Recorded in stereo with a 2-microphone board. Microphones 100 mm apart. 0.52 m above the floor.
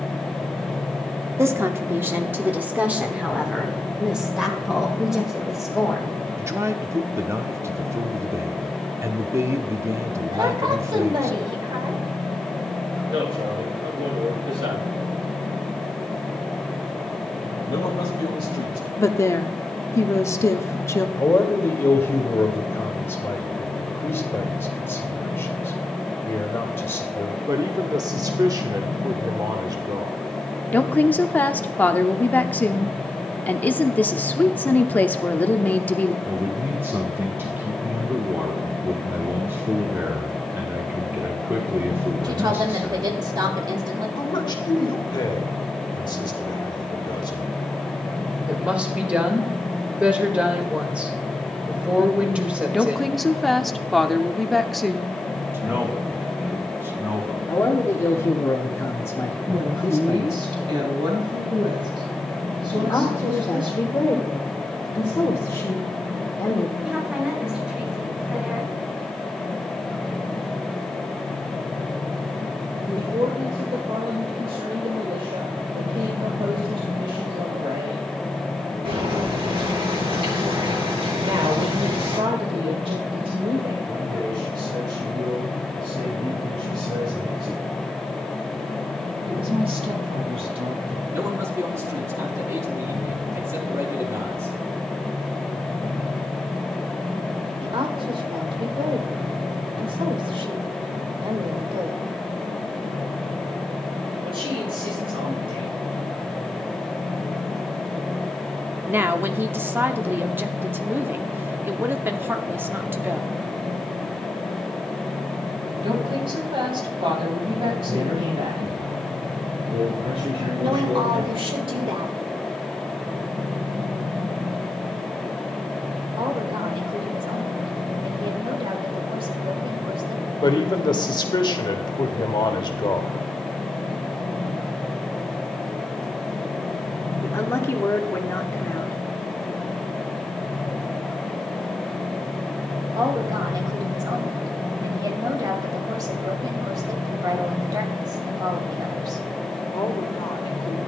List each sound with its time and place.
1.4 s a woman speaking: 25° right (ahead or behind), 1.0 m; by 6.2 s centre (ahead or behind), 3 m
6.4 s a man speaking: 25° right (ahead or behind), 0.8 m
10.3 s a woman speaking: 50° right (ahead or behind), 2 m
13.1 s a man speaking: 55° right (ahead or behind), 7.5 m
17.7 s a man speaking: 55° left (ahead or behind), 1.8 m
19.0 s a woman speaking: 30° left (ahead or behind), 0.8 m
21.2 s a man speaking: 25° left (ahead or behind), 2 m
27.5 s a man speaking: 40° right (ahead or behind), 1.0 m
30.7 s a woman speaking: 15° left (ahead or behind), 0.8 m
36.2 s a man speaking: 25° right (ahead or behind), 1.6 m
42.2 s a woman speaking: 45° right (ahead or behind), 2.5 m
44.2 s a man speaking: 45° left (ahead or behind), 2 m
48.5 s a woman speaking: 15° right (ahead or behind), 2.5 m
52.7 s a woman speaking: centre (ahead or behind), 0.8 m
55.5 s a man speaking: 25° right (ahead or behind), 3.5 m
57.5 s a man speaking: 25° left (ahead or behind), 1.2 m
59.5 s a woman speaking: 50° right (ahead or behind), 2.5 m
62.8 s a woman speaking: 30° left (ahead or behind), 1.6 m
66.8 s a woman speaking: 15° right (ahead or behind), 7.5 m
72.9 s a man speaking: 55° right (ahead or behind), 2.0 m
78.8 s boiling: 65° right (ahead or behind), 6.5 m
81.2 s a woman speaking: 60° right (ahead or behind), 1.9 m
83.9 s a man speaking: 50° right (ahead or behind), 8 m
89.3 s a woman speaking: 70° right (ahead or behind), 4 m
91.1 s a man speaking: 30° right (ahead or behind), 4.5 m
97.6 s a woman speaking: 55° right (ahead or behind), 1.7 m
104.2 s a man speaking: 60° right (ahead or behind), 7 m
108.9 s a woman speaking: 20° right (ahead or behind), 0.8 m
115.8 s a woman speaking: 55° right (ahead or behind), 4 m
117.9 s a man speaking: 80° right, 6.5 m
120.6 s a woman speaking: 60° right (ahead or behind), 2.5 m
126.2 s a woman speaking: 55° right (ahead or behind), 1.9 m
130.4 s a man speaking: 50° left (ahead or behind), 1.4 m
137.2 s a woman speaking: 25° left (ahead or behind), 1.2 m
142.9 s a woman speaking: 40° right (ahead or behind), 2.5 m
149.7 s a woman speaking: 45° left (ahead or behind), 2 m